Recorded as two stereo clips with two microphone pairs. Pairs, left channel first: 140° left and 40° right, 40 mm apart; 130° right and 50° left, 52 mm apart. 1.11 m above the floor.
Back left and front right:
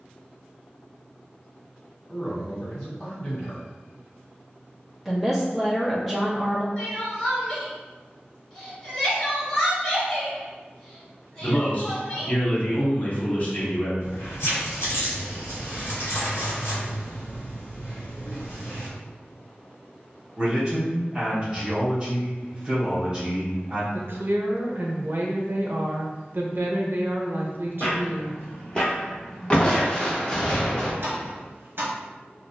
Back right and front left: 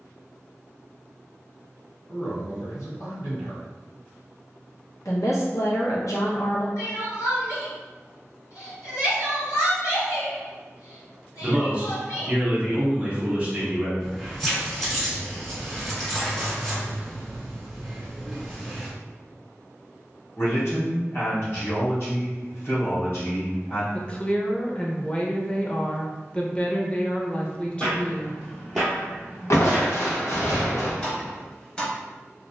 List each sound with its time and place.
2.1 s a man speaking: 145° right, 1.8 m
5.0 s a woman speaking: 125° right, 0.7 m
6.8 s crying: 140° right, 1.7 m
11.4 s a man speaking: 110° left, 1.0 m
14.0 s keys jangling: 150° left, 1.5 m
20.4 s a man speaking: 100° right, 1.3 m
23.9 s a woman speaking: 65° right, 0.6 m
27.8 s footsteps: 175° left, 1.5 m; by 30.0 s 25° left, 1.1 m
29.5 s crushing: 155° right, 0.9 m
31.0 s tapping: 60° right, 0.8 m